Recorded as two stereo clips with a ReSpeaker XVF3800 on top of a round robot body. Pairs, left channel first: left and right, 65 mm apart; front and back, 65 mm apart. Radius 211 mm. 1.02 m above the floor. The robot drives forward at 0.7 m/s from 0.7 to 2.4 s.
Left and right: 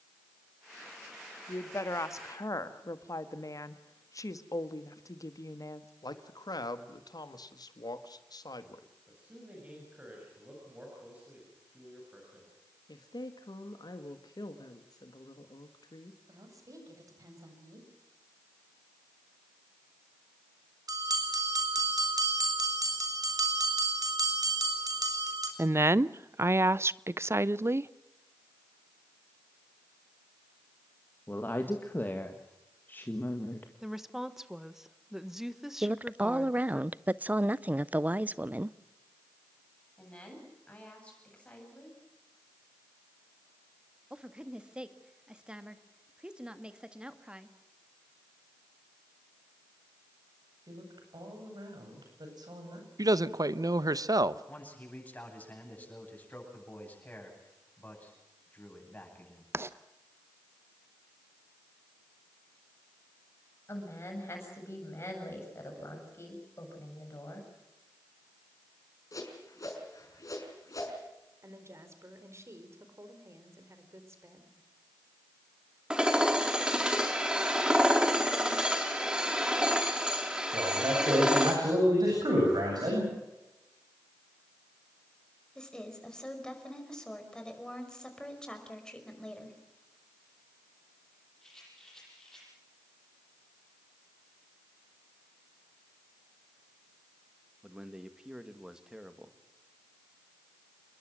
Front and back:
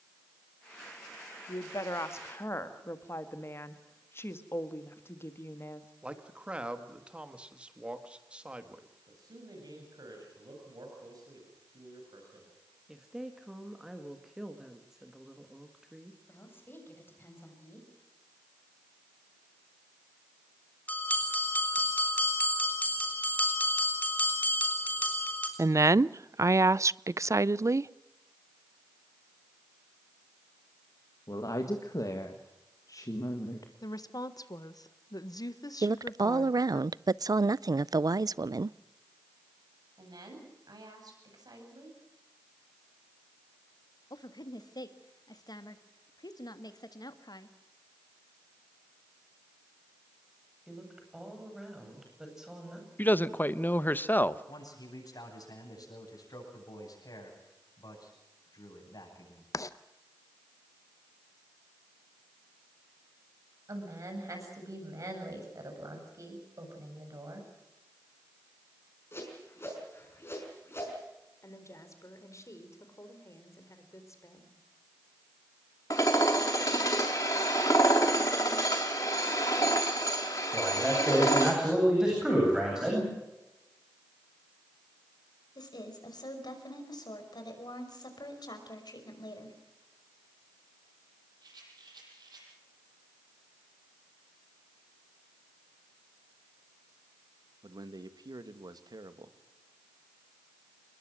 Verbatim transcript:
"You'd better ask her," replied the man. "She's old enough to give you an answer." Like the crab, the Thomases walked sideways. But soon they gained courage to look more closely at the peculiar person. "If they come, I will kill them," said the little oak tree. "But I'll speak if it depends on me." "And then?" I asked excitedly. "Well, I declare," she murmured. The response was that Xuthus He looked all around, but saw nothing of the wise woman. "And then?" I asked excitedly. "Oh, for goodness sake," I stammered. "Please do not make such an outcry." He looked all around, but saw nothing. She doesn't quite know herself. Once he reached out his hand as though to stroke the boy's hair, but drew it back again. "A man has to be manly," said Oblonsky, opening the door. And then Jasper and she took hold of hands and had a good spin. "Well, that is absolutely disproved, Ransom." "This is of so definite a sort that it warrants separate chapter treatment later." But when they appeared, it was terrible.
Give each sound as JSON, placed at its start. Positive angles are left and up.
{"t": 1.5, "sound": "a woman speaking", "azimuth_deg": 40, "distance_m": 2.0}
{"t": 6.0, "sound": "a man speaking", "azimuth_deg": 105, "distance_m": 1.7}
{"t": 9.1, "sound": "a man speaking", "azimuth_deg": -160, "distance_m": 6.5}
{"t": 12.9, "sound": "a woman speaking", "azimuth_deg": 95, "distance_m": 1.7}
{"t": 16.3, "sound": "a woman speaking", "azimuth_deg": -60, "distance_m": 8.0}
{"t": 20.9, "sound": "a bell", "azimuth_deg": -70, "distance_m": 4.5}
{"t": 25.6, "sound": "a woman speaking", "azimuth_deg": -140, "distance_m": 0.6}
{"t": 31.3, "sound": "a woman speaking", "azimuth_deg": 30, "distance_m": 2.0}
{"t": 33.8, "sound": "a woman speaking", "azimuth_deg": -5, "distance_m": 1.7}
{"t": 35.8, "sound": "a woman speaking", "azimuth_deg": -155, "distance_m": 0.6}
{"t": 40.0, "sound": "a woman speaking", "azimuth_deg": 160, "distance_m": 8.5}
{"t": 44.1, "sound": "a woman speaking", "azimuth_deg": -15, "distance_m": 2.0}
{"t": 50.7, "sound": "a woman speaking", "azimuth_deg": -100, "distance_m": 8.5}
{"t": 53.0, "sound": "a man speaking", "azimuth_deg": -65, "distance_m": 1.0}
{"t": 54.5, "sound": "a man speaking", "azimuth_deg": 25, "distance_m": 9.5}
{"t": 59.5, "sound": "writing", "azimuth_deg": -40, "distance_m": 0.6}
{"t": 63.7, "sound": "a woman speaking", "azimuth_deg": 140, "distance_m": 8.0}
{"t": 69.1, "sound": "a whoosh", "azimuth_deg": 55, "distance_m": 5.5}
{"t": 71.4, "sound": "a woman speaking", "azimuth_deg": -45, "distance_m": 4.5}
{"t": 75.9, "sound": "hammering", "azimuth_deg": -20, "distance_m": 0.5}
{"t": 80.5, "sound": "a man speaking", "azimuth_deg": -100, "distance_m": 9.0}
{"t": 85.5, "sound": "a woman speaking", "azimuth_deg": 10, "distance_m": 5.5}
{"t": 91.4, "sound": "a rattle", "azimuth_deg": 175, "distance_m": 8.5}
{"t": 97.6, "sound": "a man speaking", "azimuth_deg": -170, "distance_m": 1.9}